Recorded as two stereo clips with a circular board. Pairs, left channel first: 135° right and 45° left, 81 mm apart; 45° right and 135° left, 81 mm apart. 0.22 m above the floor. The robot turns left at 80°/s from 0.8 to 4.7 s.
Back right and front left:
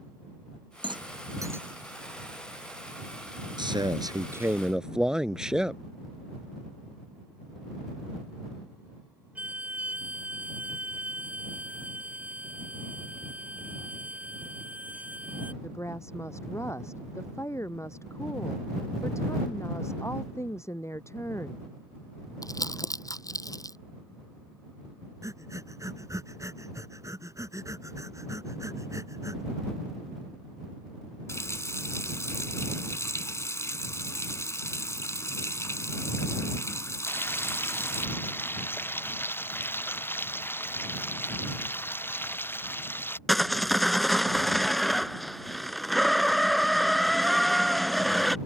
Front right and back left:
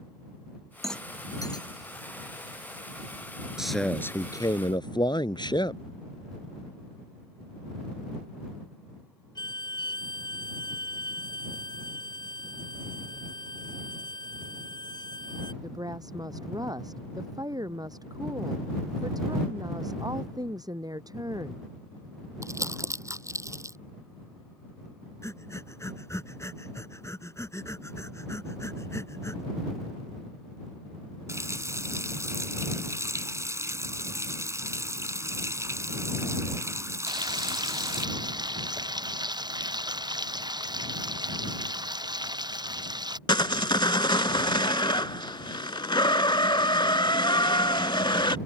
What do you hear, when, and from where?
0.8 s a rattle: 40° left; by 1.7 s 25° right
3.6 s a man speaking: 55° left; by 5.8 s 35° right
9.3 s a violin: 25° right
15.6 s a woman speaking: 170° left
22.4 s crumpling: 175° right
25.2 s breathing: 5° left
31.3 s a running tap: straight behind
37.1 s frying: 160° left
43.3 s sawing: 45° right